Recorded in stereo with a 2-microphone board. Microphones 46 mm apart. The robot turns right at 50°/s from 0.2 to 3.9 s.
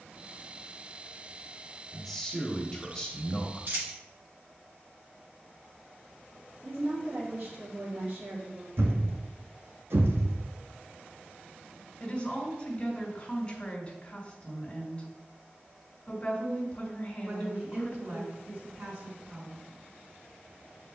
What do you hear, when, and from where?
1.9 s a man speaking: 10° left (ahead or behind), 0.9 m; by 3.9 s 20° left (ahead or behind), 0.9 m
3.7 s a dropped coin: 55° right (ahead or behind), 1.9 m; by 4.0 s 65° right (ahead or behind), 1.9 m
6.6 s a woman speaking: 55° right (ahead or behind), 3.5 m
8.8 s a thud: 70° right (ahead or behind), 1.1 m
12.0 s a woman speaking: 20° left (ahead or behind), 3.5 m
17.2 s a woman speaking: 50° right (ahead or behind), 3.5 m